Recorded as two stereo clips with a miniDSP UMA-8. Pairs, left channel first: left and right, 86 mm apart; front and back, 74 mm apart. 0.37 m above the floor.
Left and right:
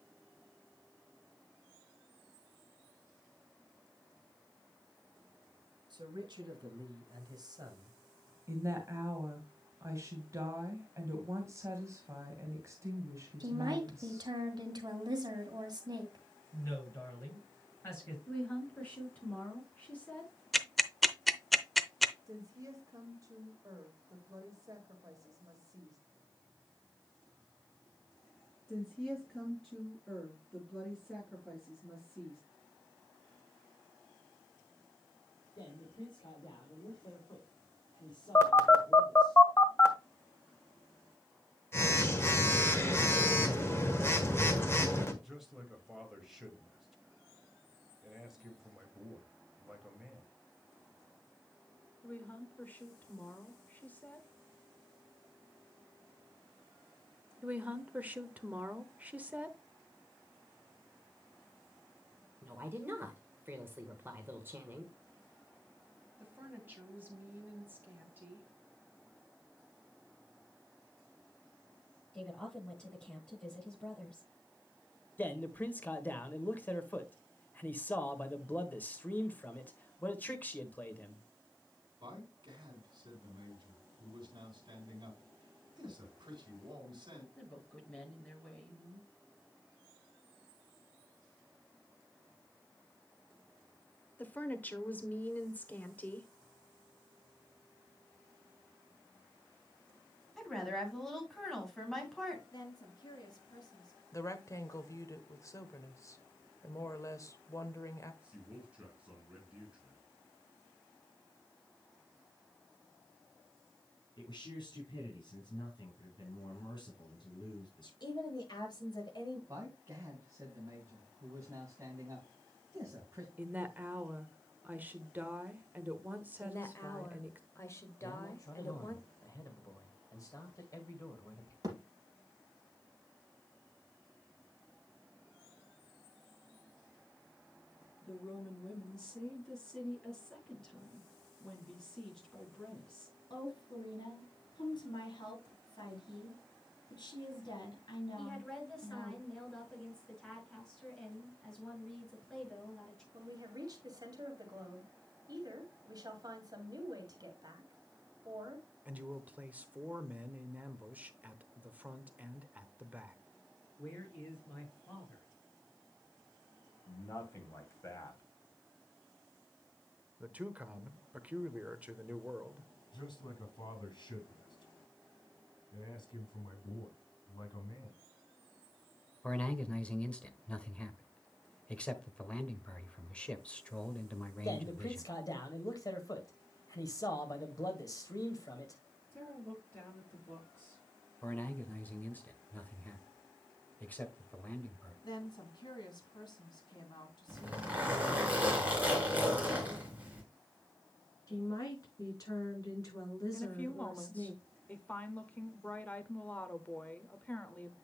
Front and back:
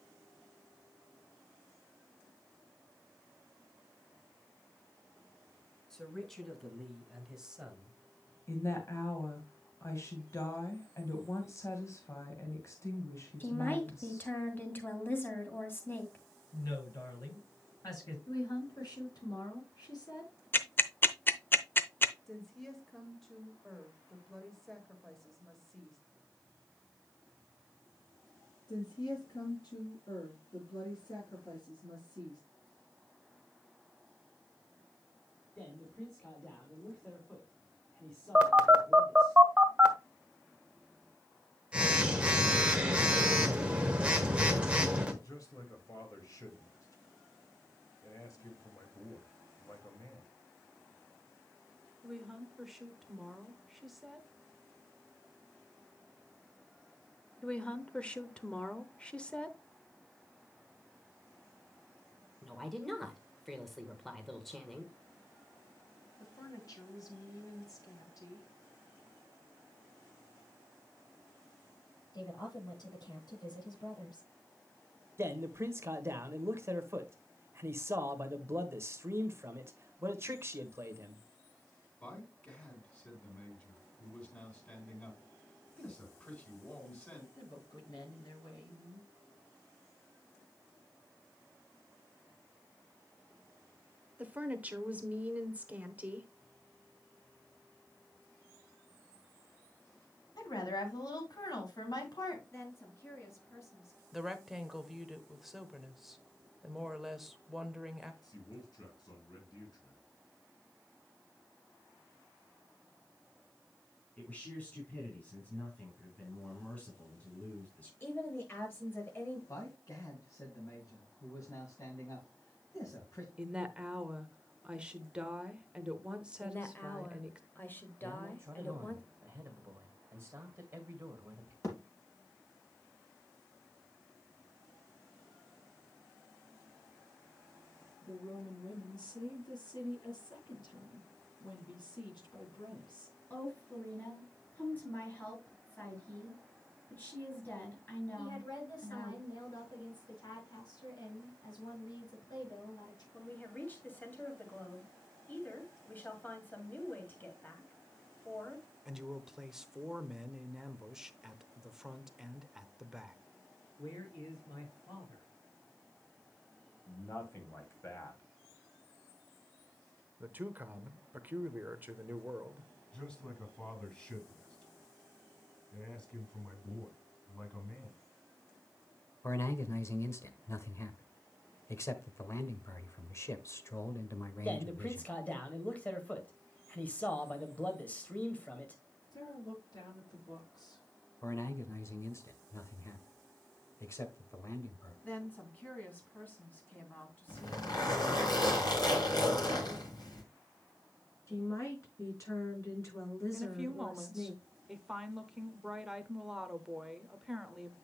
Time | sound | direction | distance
5.9 | a man speaking | 80° right | 2.5 m
8.5 | a woman speaking | 40° right | 2 m
13.4 | a woman speaking | 60° right | 2 m
16.5 | a woman speaking | 35° left | 7 m
18.3 | a woman speaking | 20° left | 5 m
20.5 | ticking | 5° left | 0.6 m
22.3 | a woman speaking | 85° right | 1.8 m
28.7 | a woman speaking | 15° left | 5 m
35.5 | a man speaking | 65° left | 3.5 m
38.4 | a phone buzzing | 120° left | 1.3 m
45.2 | a man speaking | 5° right | 2 m
52.0 | a woman speaking | 95° left | 1.2 m
57.4 | a woman speaking | 50° right | 0.9 m
62.4 | a woman speaking | 85° right | 1.4 m
66.2 | a woman speaking | 25° right | 3 m
72.1 | a woman speaking | 15° left | 6.5 m
75.2 | a man speaking | 150° left | 1.3 m
82.0 | a man speaking | 55° right | 3.5 m
87.3 | a woman speaking | 20° left | 7 m
94.2 | a woman speaking | 135° left | 1.1 m
100.4 | a woman speaking | 5° left | 3 m
102.5 | a woman speaking | 50° left | 4 m
104.1 | a woman speaking | 95° left | 1.1 m
108.2 | a man speaking | 15° right | 4.5 m
114.2 | a man speaking | 70° left | 4.5 m
118.0 | a woman speaking | 55° left | 6.5 m
119.5 | a man speaking | 35° right | 2.5 m
123.4 | a woman speaking | 120° right | 1.1 m
126.4 | a woman speaking | 50° left | 1.3 m
128.0 | a man speaking | 125° left | 2 m
131.6 | a thud | 45° right | 3 m
138.0 | a woman speaking | 10° left | 4 m
143.3 | a woman speaking | 60° left | 6 m
148.2 | a woman speaking | 10° left | 6 m
153.1 | a woman speaking | 60° right | 2.5 m
158.8 | a man speaking | 110° right | 0.8 m
163.8 | a man speaking | 25° left | 5.5 m
166.9 | a man speaking | 45° left | 2.5 m
170.2 | a man speaking | 145° right | 0.8 m
172.9 | a man speaking | 70° left | 4 m
179.2 | a man speaking | 20° left | 1.1 m
184.4 | a man speaking | 60° left | 2.0 m
189.1 | a woman speaking | 25° left | 7 m
191.2 | a man speaking | 30° left | 1.4 m
195.0 | a woman speaking | 65° left | 2.5 m
197.3 | a zipper | 15° right | 4 m
201.3 | a woman speaking | 45° left | 5 m
203.3 | a woman speaking | 110° left | 0.8 m